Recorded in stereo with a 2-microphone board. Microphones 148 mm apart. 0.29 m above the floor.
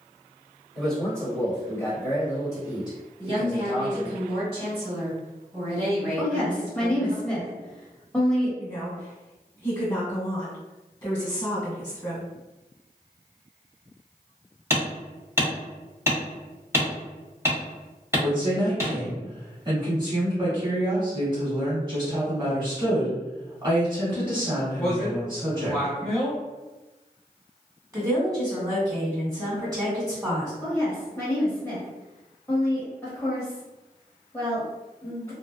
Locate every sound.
0.8 s a man speaking: centre (ahead or behind), 1.2 m; by 4.2 s 35° left (ahead or behind), 1.9 m
3.2 s a woman speaking: 35° right (ahead or behind), 1.6 m
6.2 s a woman speaking: 5° left (ahead or behind), 0.9 m
8.6 s a woman speaking: 30° left (ahead or behind), 1.8 m
14.7 s hammering: 15° right (ahead or behind), 1.3 m
18.2 s a woman speaking: 30° right (ahead or behind), 1.0 m
24.8 s a man speaking: centre (ahead or behind), 1.3 m
27.9 s a woman speaking: 25° right (ahead or behind), 1.4 m
30.6 s a woman speaking: 15° left (ahead or behind), 1.0 m